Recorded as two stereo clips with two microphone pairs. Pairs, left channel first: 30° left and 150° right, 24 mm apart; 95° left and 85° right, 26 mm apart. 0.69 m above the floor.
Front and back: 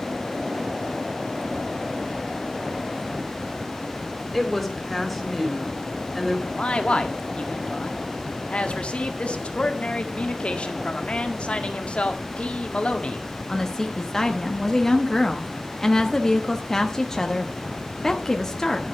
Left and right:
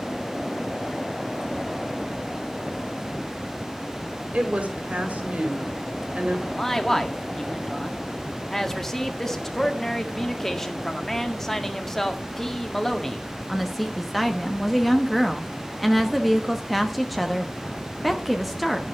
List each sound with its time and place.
4.3 s a woman speaking: 60° right, 3.5 m
6.5 s a man speaking: 20° left, 1.7 m
13.5 s a woman speaking: straight ahead, 1.1 m